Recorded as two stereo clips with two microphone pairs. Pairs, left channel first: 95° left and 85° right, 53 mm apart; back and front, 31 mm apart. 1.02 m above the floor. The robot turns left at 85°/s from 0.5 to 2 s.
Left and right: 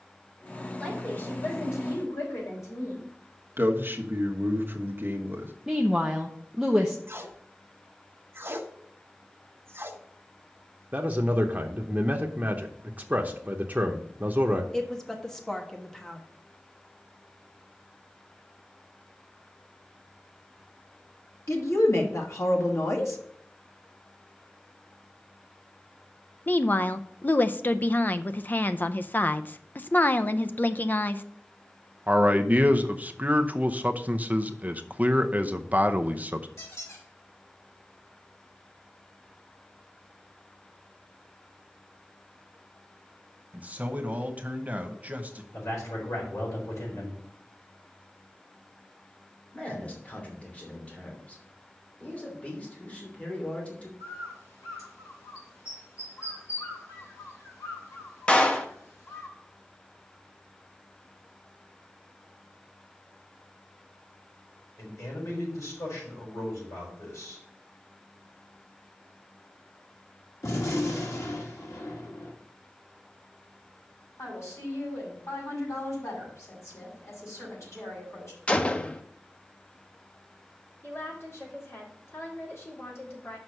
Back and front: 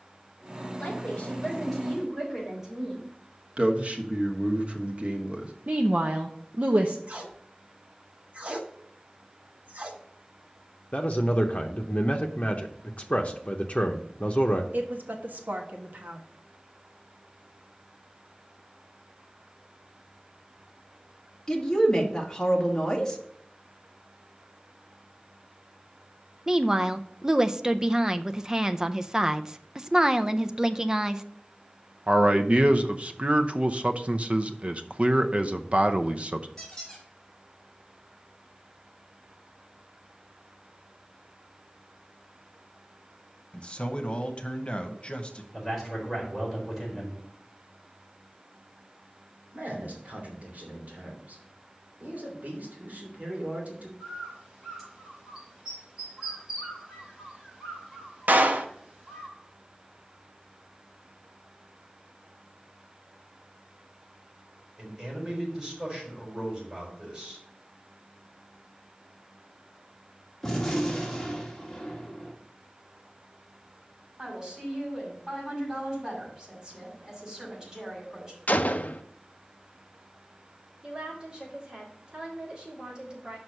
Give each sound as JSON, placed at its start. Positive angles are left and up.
{"t": 0.8, "sound": "a woman speaking", "azimuth_deg": 180, "distance_m": 4.0}
{"t": 3.6, "sound": "a man speaking", "azimuth_deg": -45, "distance_m": 1.3}
{"t": 5.7, "sound": "a woman speaking", "azimuth_deg": -10, "distance_m": 0.7}
{"t": 7.1, "sound": "tape being pulled", "azimuth_deg": -45, "distance_m": 1.2}
{"t": 10.9, "sound": "a man speaking", "azimuth_deg": -135, "distance_m": 0.7}
{"t": 14.7, "sound": "a woman speaking", "azimuth_deg": 15, "distance_m": 1.3}
{"t": 21.5, "sound": "a woman speaking", "azimuth_deg": 110, "distance_m": 1.7}
{"t": 26.5, "sound": "a woman speaking", "azimuth_deg": 55, "distance_m": 0.5}
{"t": 32.1, "sound": "a man speaking", "azimuth_deg": -30, "distance_m": 0.7}
{"t": 36.6, "sound": "a squeak", "azimuth_deg": 105, "distance_m": 3.5}
{"t": 43.5, "sound": "a man speaking", "azimuth_deg": -135, "distance_m": 1.1}
{"t": 45.5, "sound": "a man speaking", "azimuth_deg": 90, "distance_m": 4.5}
{"t": 49.5, "sound": "a man speaking", "azimuth_deg": 30, "distance_m": 3.0}
{"t": 54.0, "sound": "a bird", "azimuth_deg": 80, "distance_m": 4.5}
{"t": 58.3, "sound": "a clap", "azimuth_deg": 25, "distance_m": 0.9}
{"t": 64.8, "sound": "a man speaking", "azimuth_deg": 75, "distance_m": 5.5}
{"t": 70.4, "sound": "a gunshot", "azimuth_deg": 105, "distance_m": 1.8}
{"t": 74.2, "sound": "a woman speaking", "azimuth_deg": 75, "distance_m": 5.5}
{"t": 78.5, "sound": "a gunshot", "azimuth_deg": 160, "distance_m": 0.6}
{"t": 80.8, "sound": "a woman speaking", "azimuth_deg": 60, "distance_m": 3.5}